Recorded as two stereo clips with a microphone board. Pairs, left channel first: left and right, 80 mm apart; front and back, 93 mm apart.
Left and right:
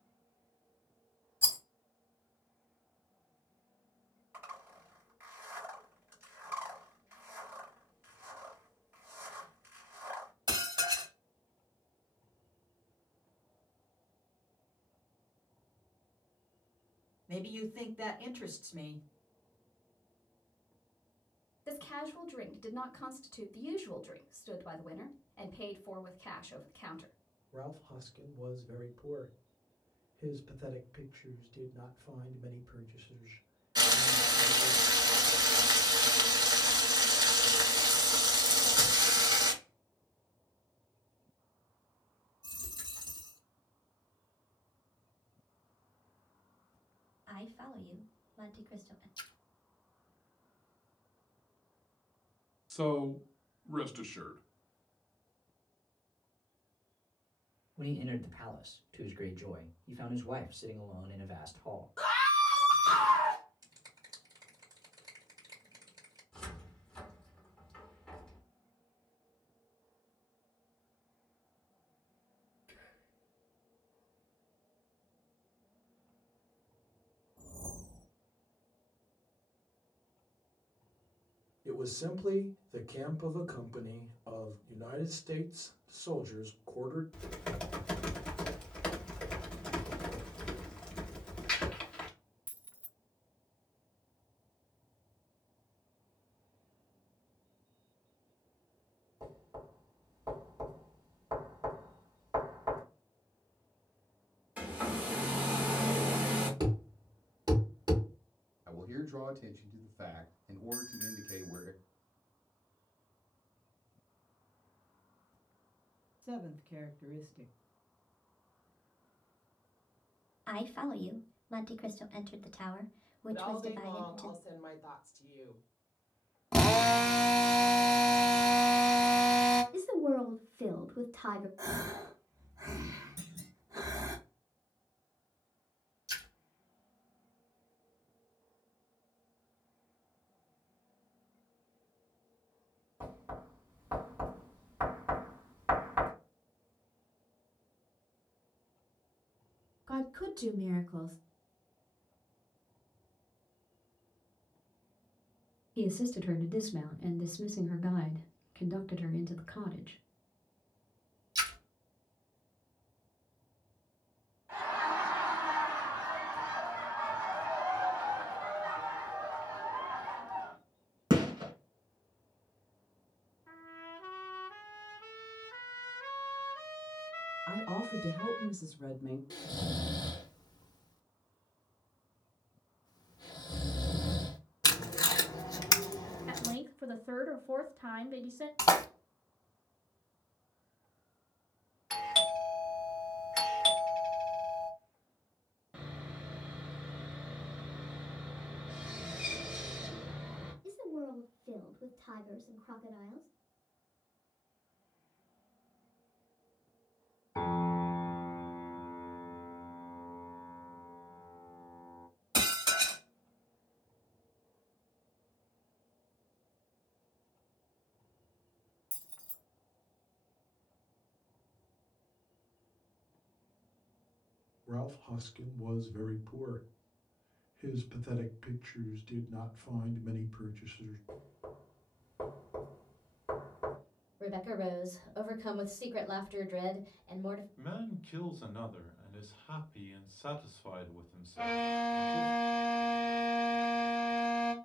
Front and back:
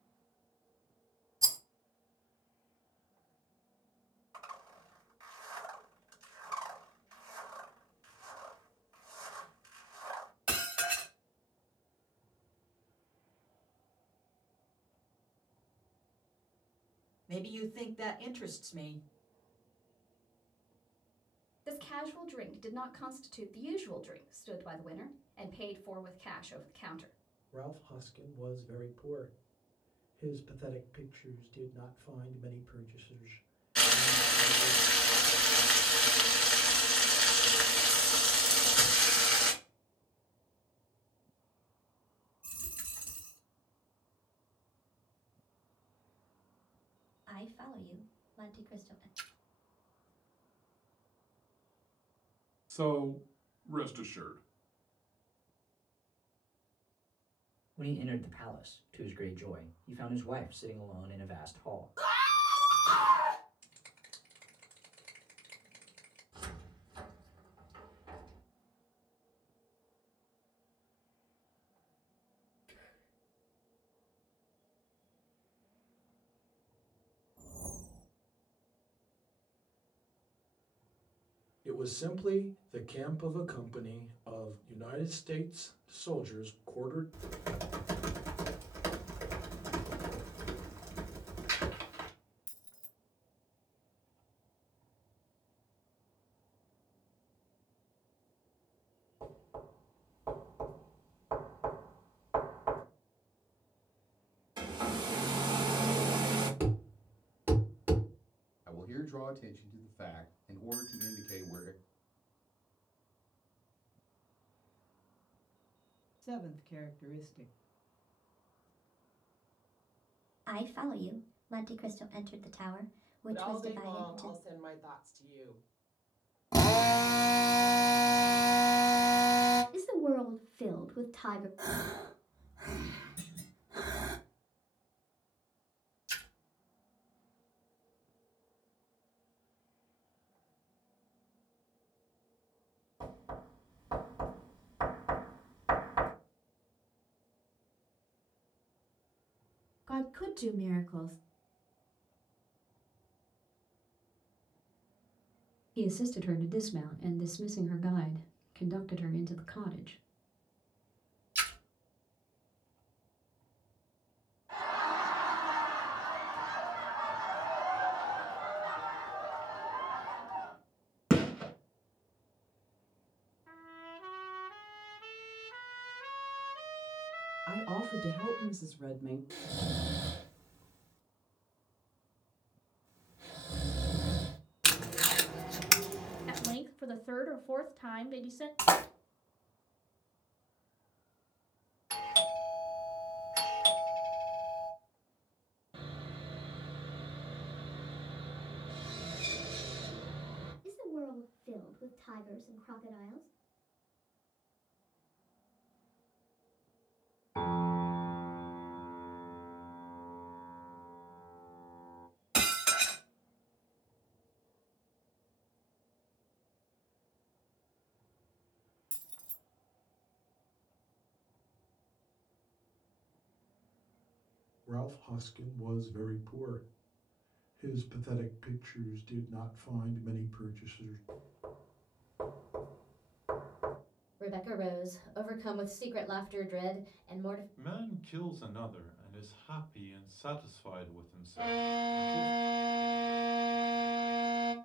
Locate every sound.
1.4 s a rattle: 140° left, 1.1 m
4.3 s a zipper: 145° right, 2.5 m
10.5 s dishes clattering: 105° right, 1.7 m
17.3 s a man speaking: 80° right, 1.3 m
21.7 s a woman speaking: 110° left, 1.1 m
27.5 s a man speaking: 125° right, 2.0 m
33.8 s frying: 80° right, 0.9 m
42.4 s a dropped coin: 105° right, 1.7 m
47.3 s a woman speaking: 140° right, 2.5 m
49.2 s a splash: 100° left, 0.5 m
52.7 s a man speaking: 175° right, 0.7 m
57.8 s a man speaking: 125° right, 1.4 m
62.0 s a scream: 170° left, 1.0 m
63.6 s a finger snap: 110° right, 2 m
66.3 s a cupboard door: 170° left, 1.0 m
72.7 s whispering: 85° right, 1.4 m
77.4 s a whoosh: 110° right, 0.9 m
81.7 s a man speaking: 105° right, 1.1 m
87.1 s typing on a keyboard: 160° left, 0.8 m
92.5 s keys jangling: 25° right, 0.5 m
99.2 s knocking: 125° right, 2 m
104.6 s a hair dryer: 160° right, 1.0 m
106.6 s a thud: 115° right, 1.2 m
108.7 s a man speaking: 55° right, 0.9 m
110.7 s a doorbell: 130° left, 1.1 m
116.2 s a man speaking: 75° right, 0.6 m
120.5 s a woman speaking: 145° left, 0.7 m
123.3 s a woman speaking: 135° left, 1.1 m
126.5 s a drill: 10° left, 0.5 m
129.7 s a woman speaking: 100° right, 0.7 m
131.6 s a gasp: 135° right, 0.8 m
133.2 s a clunk: 125° right, 1.8 m
136.1 s a splash: 130° right, 1.9 m
143.0 s knocking: 150° right, 2 m
149.9 s a woman speaking: 105° right, 2.5 m
155.8 s a woman speaking: 70° left, 0.8 m
161.3 s a splash: 110° right, 1.9 m
164.5 s laughter: 145° right, 2 m
171.1 s a gunshot: 85° right, 1.4 m
173.5 s a trumpet: 105° left, 1.4 m
177.5 s a woman speaking: 130° left, 1.5 m
179.3 s snoring: 120° left, 0.5 m
184.6 s tape being pulled: 85° left, 0.5 m
186.3 s a woman speaking: 85° right, 0.6 m
188.6 s a splash: 60° left, 0.5 m
191.9 s a doorbell: straight behind, 1.3 m
195.7 s sawing: 165° right, 0.7 m
200.6 s a woman speaking: 95° right, 1.9 m
207.3 s a piano: 50° left, 0.7 m
212.3 s dishes clattering: 95° right, 1.6 m
218.9 s keys jangling: 160° left, 0.8 m
224.7 s a man speaking: 165° right, 1.4 m
231.1 s knocking: 135° left, 1.1 m
234.2 s a woman speaking: 145° right, 1.7 m
237.6 s a man speaking: 45° left, 0.8 m
241.4 s a violin: 170° left, 0.7 m